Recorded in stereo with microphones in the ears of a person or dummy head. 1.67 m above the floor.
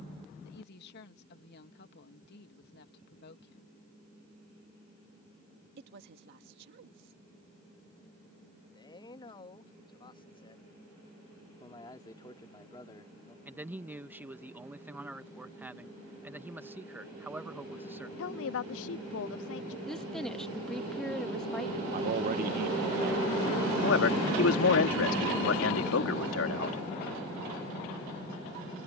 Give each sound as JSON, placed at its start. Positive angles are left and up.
{"t": 0.4, "sound": "a woman speaking", "side_deg": 60}
{"t": 5.8, "sound": "a woman speaking", "side_deg": -65}
{"t": 8.7, "sound": "a man speaking", "side_deg": 25}
{"t": 11.5, "sound": "a man speaking", "side_deg": 20}
{"t": 13.4, "sound": "a man speaking", "side_deg": -5}
{"t": 18.2, "sound": "a woman speaking", "side_deg": 80}
{"t": 19.9, "sound": "a woman speaking", "side_deg": 0}
{"t": 21.9, "sound": "a man speaking", "side_deg": -55}
{"t": 23.8, "sound": "a man speaking", "side_deg": 80}